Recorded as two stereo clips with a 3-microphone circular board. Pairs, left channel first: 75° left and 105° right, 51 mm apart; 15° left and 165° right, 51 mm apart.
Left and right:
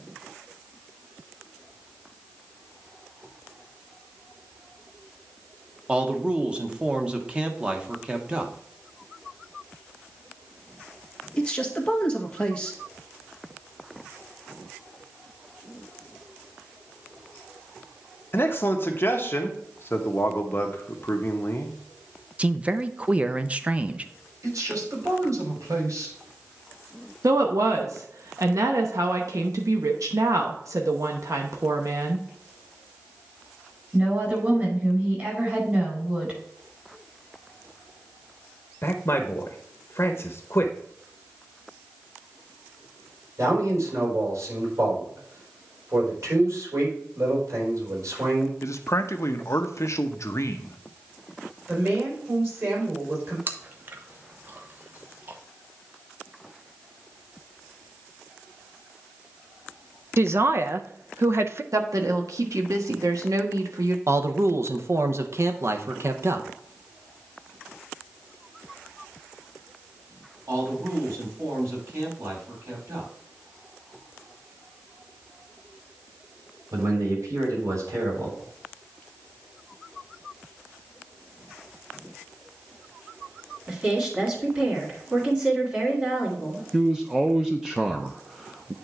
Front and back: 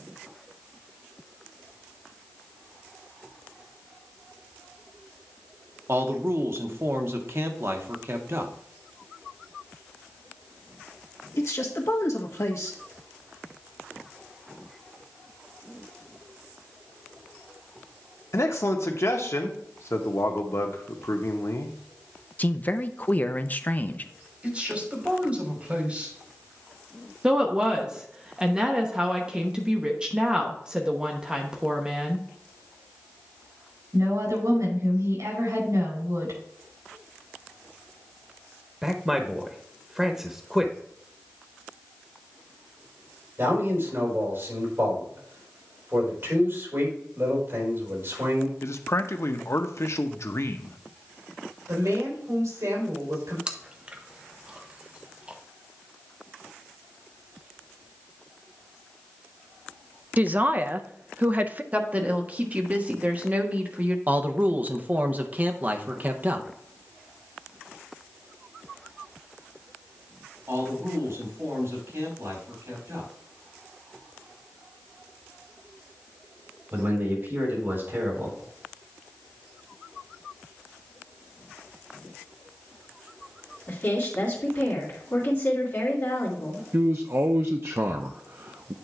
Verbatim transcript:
All the rules and forms of camp life were kept up. It's just the bones of a place. An excellent suggestion, said the Wogglebug approvingly. Seemed very queer and strange. It's just the bones of a place. So it was, and that is how I came to be rich now, said the one-time poor man. No other woman whom he ever had known would. Back, my boy. Francis, quick. Downy and Snowball soon followed, for the two sweet little things would swing. It is practically an artificial dream. The man whom Samuel was... Com Desire, who had fixed up that it'll keep you busy. There's no need for you... All the rules and forms of camp life were kept up. All the rules and forms of camp life were kept up. But when they appeared, it was terrible. The fish thus prepared were considered very valuable. He was always a charmer.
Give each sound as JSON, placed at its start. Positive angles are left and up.
{"t": 5.9, "sound": "a man speaking", "azimuth_deg": -170, "distance_m": 1.1}
{"t": 11.4, "sound": "a man speaking", "azimuth_deg": 10, "distance_m": 1.5}
{"t": 18.3, "sound": "a man speaking", "azimuth_deg": 35, "distance_m": 1.2}
{"t": 22.4, "sound": "a man speaking", "azimuth_deg": -35, "distance_m": 0.6}
{"t": 24.4, "sound": "a man speaking", "azimuth_deg": -95, "distance_m": 3.0}
{"t": 27.2, "sound": "a woman speaking", "azimuth_deg": -90, "distance_m": 0.9}
{"t": 33.9, "sound": "a woman speaking", "azimuth_deg": -160, "distance_m": 4.5}
{"t": 38.8, "sound": "a man speaking", "azimuth_deg": 115, "distance_m": 0.7}
{"t": 43.4, "sound": "a man speaking", "azimuth_deg": -125, "distance_m": 4.0}
{"t": 48.6, "sound": "a man speaking", "azimuth_deg": 50, "distance_m": 0.7}
{"t": 51.7, "sound": "a woman speaking", "azimuth_deg": -150, "distance_m": 4.5}
{"t": 53.5, "sound": "chewing", "azimuth_deg": -105, "distance_m": 0.8}
{"t": 60.2, "sound": "a man speaking", "azimuth_deg": -115, "distance_m": 0.6}
{"t": 61.7, "sound": "a woman speaking", "azimuth_deg": -100, "distance_m": 1.3}
{"t": 64.1, "sound": "a man speaking", "azimuth_deg": -110, "distance_m": 0.9}
{"t": 70.5, "sound": "a man speaking", "azimuth_deg": -135, "distance_m": 5.0}
{"t": 76.7, "sound": "a man speaking", "azimuth_deg": -115, "distance_m": 3.5}
{"t": 83.7, "sound": "a woman speaking", "azimuth_deg": -35, "distance_m": 2.5}
{"t": 86.7, "sound": "a man speaking", "azimuth_deg": 180, "distance_m": 0.5}